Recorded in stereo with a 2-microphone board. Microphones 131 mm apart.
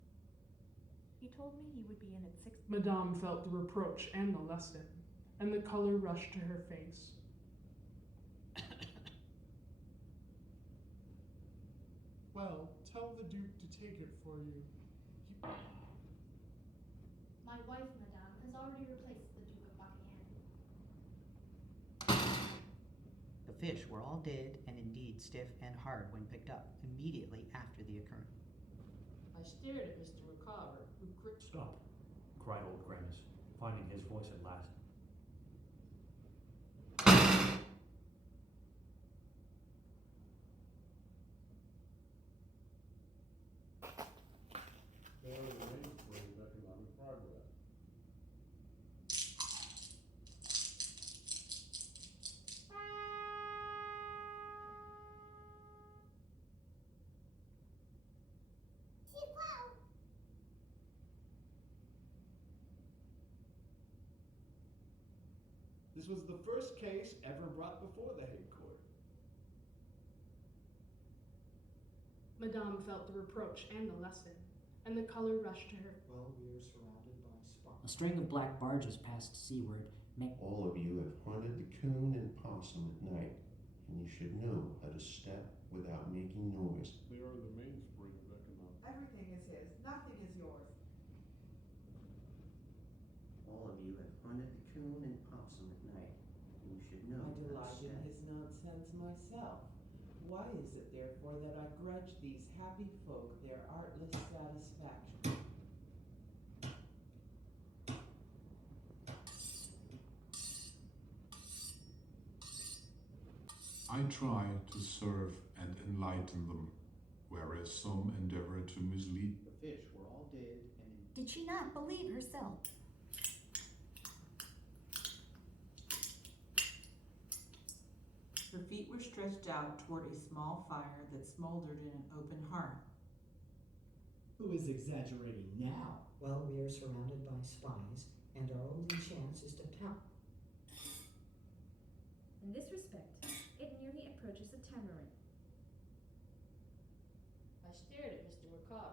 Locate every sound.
1.2 s a woman speaking: 10° left (ahead or behind), 1.1 m
2.7 s a woman speaking: 15° right (ahead or behind), 1.1 m
8.6 s a cough: centre (ahead or behind), 1.1 m
12.3 s a man speaking: 50° right (ahead or behind), 1.4 m
15.4 s a dropped coin: 10° left (ahead or behind), 3.5 m
17.4 s a woman speaking: 30° left (ahead or behind), 5 m
22.0 s a door slam: 35° left (ahead or behind), 1.0 m
23.5 s a man speaking: 5° right (ahead or behind), 1.1 m
29.3 s a woman speaking: 30° left (ahead or behind), 2.5 m
31.4 s a man speaking: 30° right (ahead or behind), 2.0 m
37.0 s a door slam: 5° right (ahead or behind), 1.4 m
43.8 s footsteps: 20° right (ahead or behind), 0.9 m; by 46.2 s 80° right, 1.5 m
45.2 s a man speaking: 25° right (ahead or behind), 5 m
49.1 s chewing: 35° right (ahead or behind), 1.9 m
52.7 s a trumpet: 30° right (ahead or behind), 3 m
59.1 s a child speaking: 30° right (ahead or behind), 1.1 m
66.0 s a man speaking: 60° right (ahead or behind), 1.8 m
72.4 s a woman speaking: 10° left (ahead or behind), 1.6 m
76.1 s a man speaking: 5° right (ahead or behind), 5.5 m
77.8 s a man speaking: 40° left (ahead or behind), 1.3 m
80.4 s a man speaking: 70° right (ahead or behind), 3.5 m
87.1 s a man speaking: 20° left (ahead or behind), 1.2 m
88.8 s a woman speaking: 35° left (ahead or behind), 2.5 m
93.4 s a man speaking: 20° left (ahead or behind), 2.5 m
97.2 s a woman speaking: 55° right (ahead or behind), 2 m
104.1 s an alarm clock: 55° right (ahead or behind), 1.8 m
109.3 s cutlery clinking: 35° right (ahead or behind), 1.0 m
113.9 s a man speaking: 10° right (ahead or behind), 1.8 m
119.5 s a man speaking: centre (ahead or behind), 4.5 m
121.2 s a woman speaking: 15° right (ahead or behind), 1.2 m
122.6 s crushing: 10° right (ahead or behind), 1.8 m
128.5 s a woman speaking: 25° left (ahead or behind), 2 m
134.4 s a man speaking: 40° right (ahead or behind), 3 m
136.2 s a man speaking: 65° right (ahead or behind), 4 m
138.9 s a finger snap: 50° right (ahead or behind), 1.8 m
140.7 s dishes clattering: 15° left (ahead or behind), 3 m
142.4 s a woman speaking: 10° right (ahead or behind), 2 m
147.6 s a woman speaking: centre (ahead or behind), 4.5 m